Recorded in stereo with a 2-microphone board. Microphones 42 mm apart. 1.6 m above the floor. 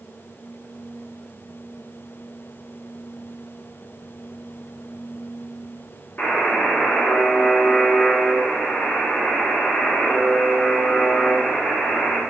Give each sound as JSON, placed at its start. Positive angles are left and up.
{"t": 6.2, "sound": "a buzzer", "side_deg": 40, "distance_m": 0.7}